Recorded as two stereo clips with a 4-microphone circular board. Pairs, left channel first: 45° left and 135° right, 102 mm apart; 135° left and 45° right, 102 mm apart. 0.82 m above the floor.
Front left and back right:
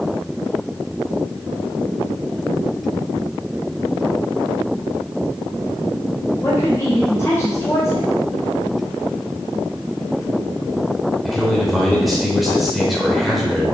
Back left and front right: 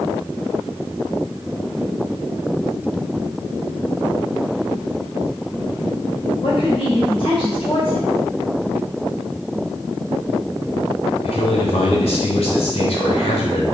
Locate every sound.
6.4 s a woman speaking: 110° left, 3 m
11.2 s a man speaking: 135° left, 3 m